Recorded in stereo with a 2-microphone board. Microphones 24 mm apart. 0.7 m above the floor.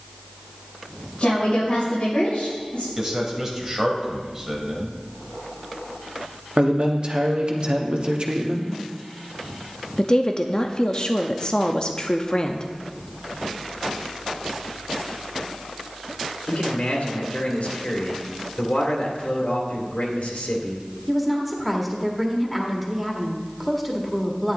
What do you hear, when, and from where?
1.2 s a woman speaking: 50° left (ahead or behind), 4.5 m
3.0 s a man speaking: 15° right (ahead or behind), 3 m
6.6 s a man speaking: 45° right (ahead or behind), 1.3 m
10.0 s a woman speaking: 35° left (ahead or behind), 0.6 m
16.5 s a man speaking: 65° left (ahead or behind), 2.5 m
21.1 s a woman speaking: centre (ahead or behind), 1.6 m